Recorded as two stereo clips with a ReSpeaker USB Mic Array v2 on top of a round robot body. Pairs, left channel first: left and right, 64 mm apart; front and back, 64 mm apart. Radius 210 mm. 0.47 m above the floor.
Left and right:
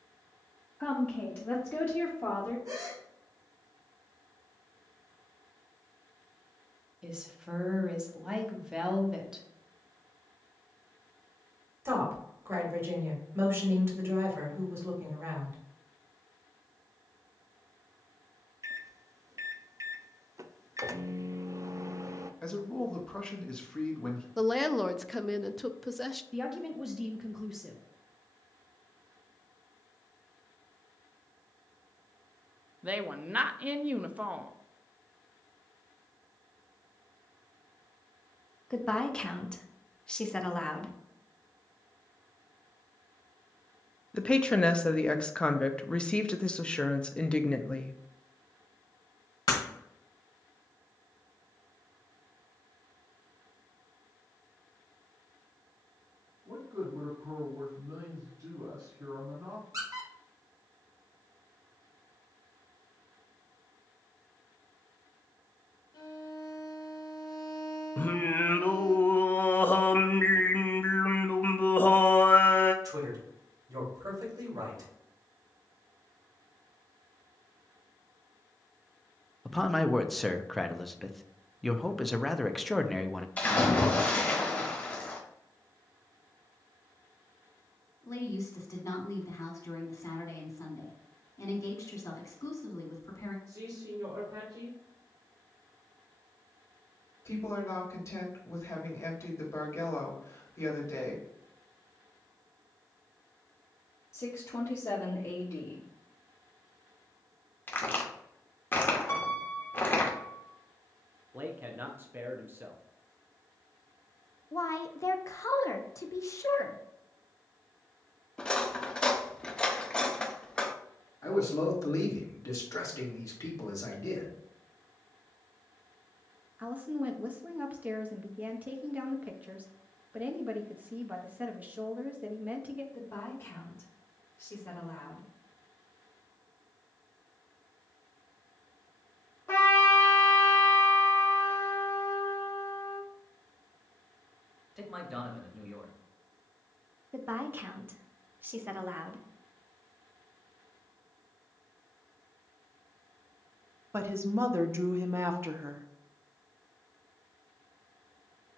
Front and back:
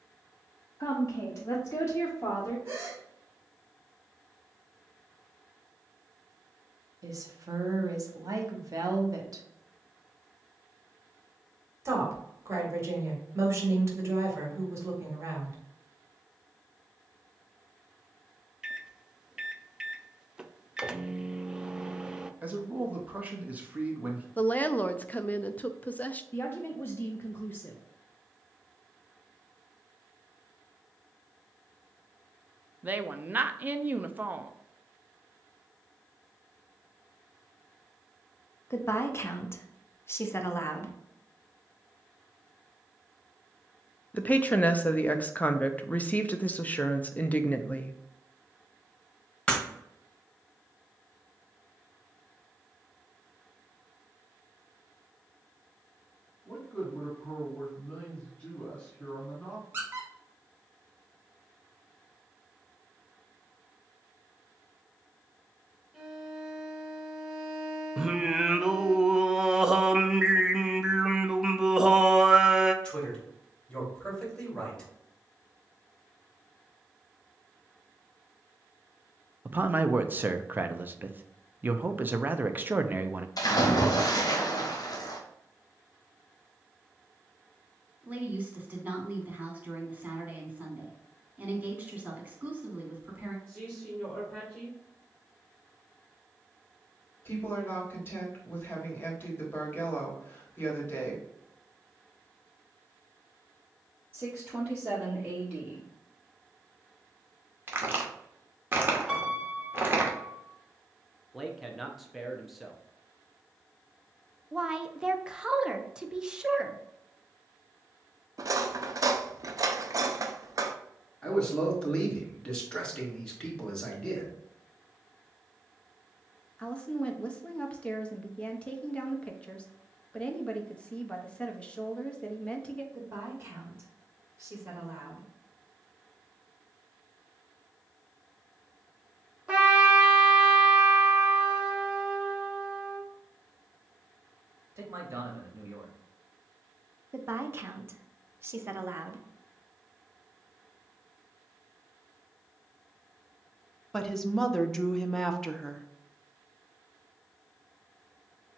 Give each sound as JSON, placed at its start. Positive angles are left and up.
{"t": 0.8, "sound": "a woman speaking", "azimuth_deg": 25, "distance_m": 1.0}
{"t": 2.6, "sound": "a gasp", "azimuth_deg": -130, "distance_m": 0.5}
{"t": 7.0, "sound": "a woman speaking", "azimuth_deg": -170, "distance_m": 1.5}
{"t": 11.8, "sound": "a woman speaking", "azimuth_deg": -140, "distance_m": 1.9}
{"t": 18.6, "sound": "a microwave", "azimuth_deg": -105, "distance_m": 0.6}
{"t": 22.4, "sound": "a man speaking", "azimuth_deg": 150, "distance_m": 1.3}
{"t": 24.4, "sound": "a woman speaking", "azimuth_deg": 0, "distance_m": 0.7}
{"t": 26.3, "sound": "a woman speaking", "azimuth_deg": -10, "distance_m": 1.0}
{"t": 32.8, "sound": "a woman speaking", "azimuth_deg": -140, "distance_m": 0.7}
{"t": 38.7, "sound": "a woman speaking", "azimuth_deg": 20, "distance_m": 1.0}
{"t": 44.1, "sound": "a woman speaking", "azimuth_deg": 30, "distance_m": 0.8}
{"t": 49.5, "sound": "breaking glass", "azimuth_deg": 75, "distance_m": 1.4}
{"t": 56.5, "sound": "a man speaking", "azimuth_deg": -70, "distance_m": 2.5}
{"t": 59.7, "sound": "a squeak", "azimuth_deg": -125, "distance_m": 0.9}
{"t": 65.9, "sound": "a violin", "azimuth_deg": 95, "distance_m": 0.9}
{"t": 68.0, "sound": "singing", "azimuth_deg": 110, "distance_m": 0.8}
{"t": 72.8, "sound": "a man speaking", "azimuth_deg": -80, "distance_m": 2.5}
{"t": 79.5, "sound": "a man speaking", "azimuth_deg": 175, "distance_m": 0.8}
{"t": 83.4, "sound": "a splash", "azimuth_deg": 25, "distance_m": 1.1}
{"t": 88.0, "sound": "a woman speaking", "azimuth_deg": 115, "distance_m": 2.5}
{"t": 93.5, "sound": "a man speaking", "azimuth_deg": -75, "distance_m": 2.0}
{"t": 97.2, "sound": "a woman speaking", "azimuth_deg": 55, "distance_m": 2.5}
{"t": 104.1, "sound": "a woman speaking", "azimuth_deg": 110, "distance_m": 1.8}
{"t": 107.7, "sound": "a crack", "azimuth_deg": 135, "distance_m": 1.6}
{"t": 109.1, "sound": "a piano", "azimuth_deg": 105, "distance_m": 1.7}
{"t": 111.3, "sound": "a man speaking", "azimuth_deg": -90, "distance_m": 0.9}
{"t": 114.5, "sound": "a woman speaking", "azimuth_deg": 105, "distance_m": 0.9}
{"t": 118.4, "sound": "cutlery clinking", "azimuth_deg": 165, "distance_m": 0.9}
{"t": 121.2, "sound": "a man speaking", "azimuth_deg": 75, "distance_m": 2.0}
{"t": 126.6, "sound": "a woman speaking", "azimuth_deg": -55, "distance_m": 1.3}
{"t": 132.9, "sound": "a woman speaking", "azimuth_deg": 125, "distance_m": 1.6}
{"t": 139.5, "sound": "a trumpet", "azimuth_deg": 115, "distance_m": 1.7}
{"t": 144.8, "sound": "a man speaking", "azimuth_deg": -175, "distance_m": 1.7}
{"t": 147.1, "sound": "a woman speaking", "azimuth_deg": -140, "distance_m": 1.0}
{"t": 153.9, "sound": "a woman speaking", "azimuth_deg": -80, "distance_m": 0.9}